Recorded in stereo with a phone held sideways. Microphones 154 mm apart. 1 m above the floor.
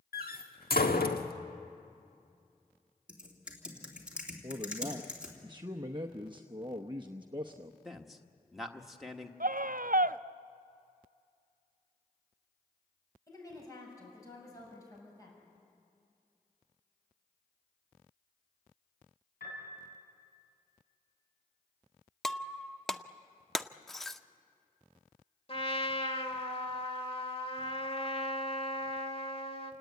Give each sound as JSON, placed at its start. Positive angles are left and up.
{"t": 0.1, "sound": "a door slam", "side_deg": 85, "distance_m": 1.4}
{"t": 3.1, "sound": "typing on a keyboard", "side_deg": -5, "distance_m": 3.0}
{"t": 4.4, "sound": "a man speaking", "side_deg": -30, "distance_m": 0.8}
{"t": 7.8, "sound": "a man speaking", "side_deg": 0, "distance_m": 1.3}
{"t": 9.4, "sound": "a scream", "side_deg": -65, "distance_m": 0.5}
{"t": 13.3, "sound": "a woman speaking", "side_deg": 20, "distance_m": 6.5}
{"t": 19.4, "sound": "a piano", "side_deg": 75, "distance_m": 8.5}
{"t": 22.2, "sound": "breaking glass", "side_deg": 0, "distance_m": 0.6}
{"t": 25.5, "sound": "a trumpet", "side_deg": 40, "distance_m": 1.6}